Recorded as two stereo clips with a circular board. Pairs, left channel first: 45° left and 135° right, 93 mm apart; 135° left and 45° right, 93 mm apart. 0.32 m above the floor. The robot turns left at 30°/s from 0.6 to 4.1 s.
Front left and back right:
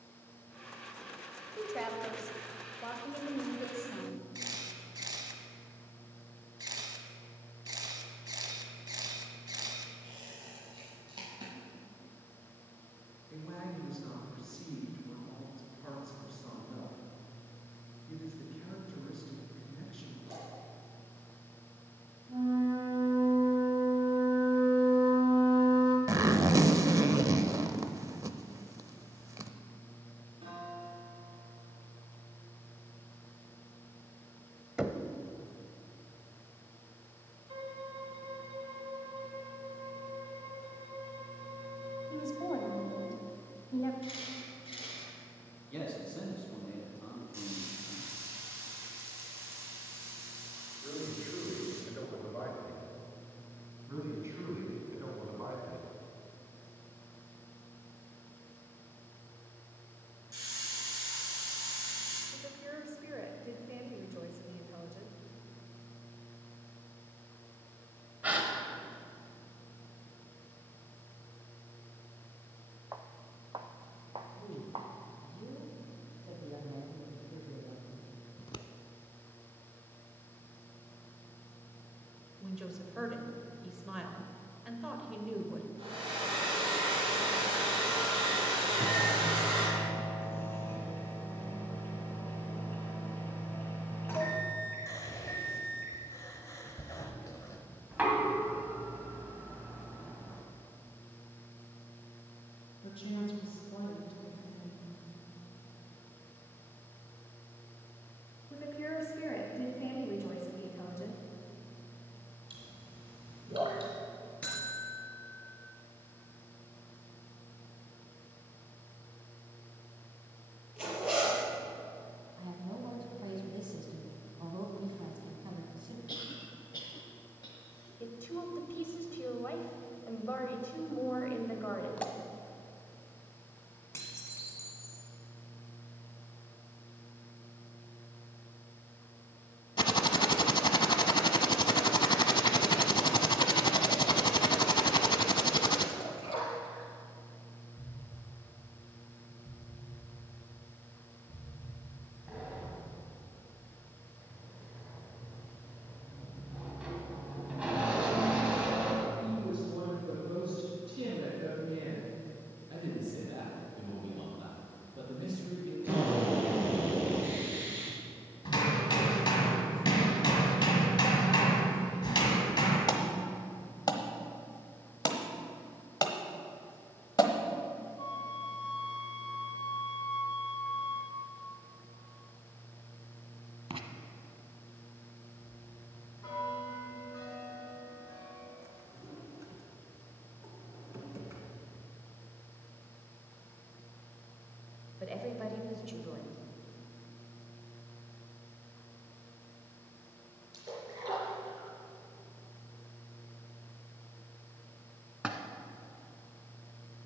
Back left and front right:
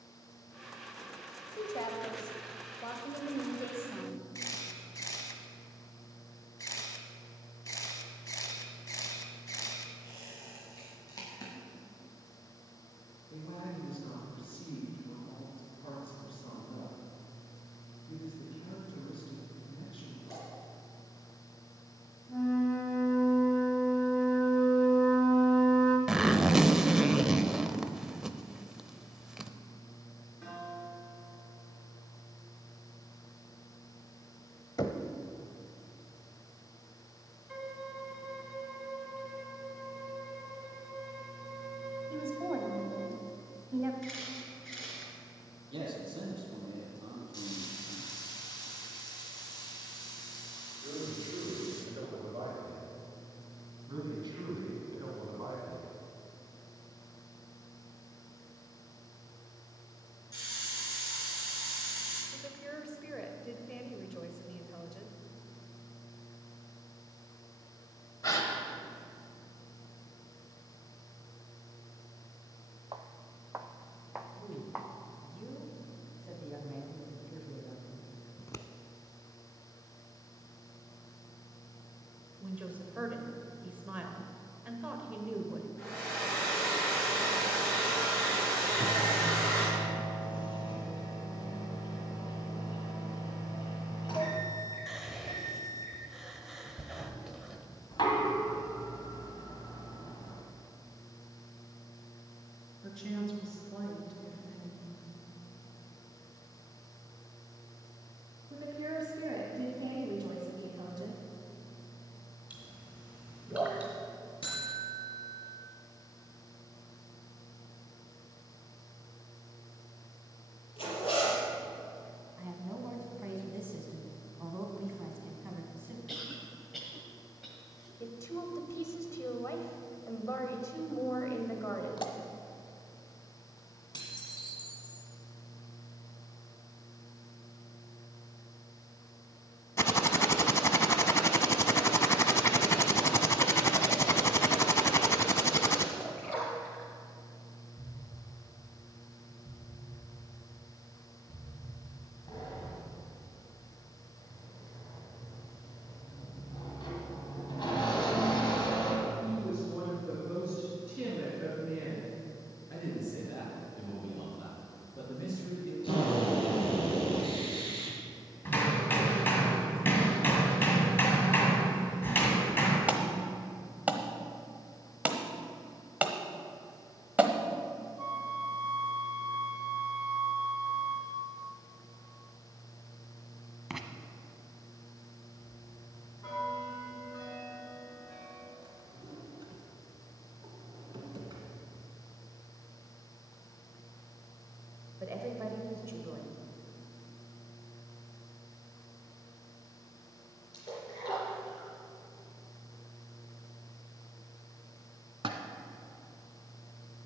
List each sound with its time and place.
1.6 s a woman speaking: 150° left, 1.3 m; by 4.2 s 70° left, 1.3 m
4.3 s a camera shutter: 175° right, 1.1 m
10.0 s a squeak: 175° right, 4 m
13.3 s a man speaking: 130° left, 4 m
20.3 s a pop: straight behind, 5 m
22.3 s a flute: 150° right, 1.8 m
26.1 s a zipper: 125° right, 0.6 m
30.4 s a guitar: 145° right, 4.5 m
34.8 s knocking: 145° left, 0.8 m
37.5 s a violin: 120° right, 1.8 m
42.1 s a woman speaking: 15° left, 1.7 m
44.0 s a camera shutter: 50° left, 3 m
45.7 s a man speaking: 30° right, 2.5 m
47.3 s frying: 165° left, 2.5 m
50.8 s a man speaking: 30° right, 3.5 m
53.9 s a man speaking: 75° right, 2.5 m
60.3 s a hiss: straight behind, 5 m
62.3 s a woman speaking: 150° right, 1.2 m
68.2 s a gasp: 160° left, 1.5 m
72.9 s footsteps: 70° right, 0.6 m; by 74.9 s 130° right, 1.6 m
74.3 s a man speaking: 130° right, 2 m
78.4 s scissors: 80° left, 0.5 m
82.4 s a woman speaking: 65° right, 1.3 m
85.8 s a hair dryer: 160° right, 5.5 m
88.7 s a microwave: 110° left, 2.5 m
94.9 s whispering: 40° left, 1.3 m
97.9 s knocking: 155° left, 1.8 m
102.8 s a woman speaking: 55° left, 4 m
108.5 s a woman speaking: 10° right, 2.5 m
112.5 s a pop: 120° right, 3.5 m
114.4 s a buzzer: 120° left, 3.5 m
120.8 s a zipper: 150° left, 4.5 m
122.4 s a woman speaking: 105° right, 2 m
126.1 s a cough: 50° left, 1.4 m
128.0 s a woman speaking: 100° left, 1.3 m
132.0 s a pop: 120° left, 1.1 m
133.9 s dishes clattering: 105° left, 1.9 m
139.8 s typing on a keyboard: 80° left, 0.7 m
145.9 s a splash: 65° left, 4 m
147.8 s an explosion: 70° left, 1.2 m
152.3 s a sliding door: 150° left, 2.5 m
159.2 s a woman speaking: 125° right, 3 m
162.7 s a man speaking: 170° right, 5 m
165.8 s a drill: 155° left, 3 m
168.4 s hammering: 70° left, 2.0 m
172.9 s an alarm: 25° left, 1.1 m
178.0 s a flute: 25° left, 2.5 m
183.7 s writing: 130° right, 0.9 m
185.4 s a bell: 90° left, 4 m
188.6 s a drawer: 80° right, 1.9 m
195.0 s a woman speaking: 50° right, 1.5 m
200.5 s a splash: 175° left, 4 m
205.2 s a splash: 55° right, 1.2 m